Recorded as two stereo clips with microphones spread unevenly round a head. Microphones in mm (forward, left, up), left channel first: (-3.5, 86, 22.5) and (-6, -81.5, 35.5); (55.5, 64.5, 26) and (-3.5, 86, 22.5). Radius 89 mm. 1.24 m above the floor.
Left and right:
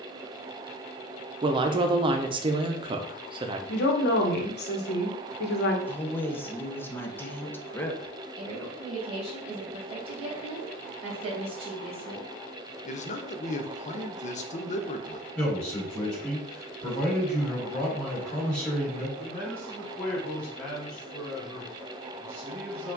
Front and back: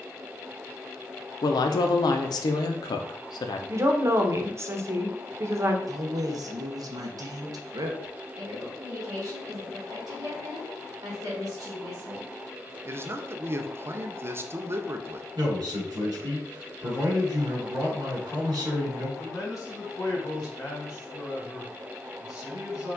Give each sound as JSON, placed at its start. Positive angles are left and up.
{"t": 1.4, "sound": "a woman speaking", "azimuth_deg": -30, "distance_m": 0.6}
{"t": 3.7, "sound": "a woman speaking", "azimuth_deg": 115, "distance_m": 1.0}
{"t": 5.9, "sound": "a woman speaking", "azimuth_deg": 165, "distance_m": 0.8}
{"t": 8.4, "sound": "a woman speaking", "azimuth_deg": -150, "distance_m": 2.0}
{"t": 12.8, "sound": "a man speaking", "azimuth_deg": 120, "distance_m": 0.6}
{"t": 15.3, "sound": "a man speaking", "azimuth_deg": 175, "distance_m": 2.5}
{"t": 19.2, "sound": "a man speaking", "azimuth_deg": 5, "distance_m": 2.0}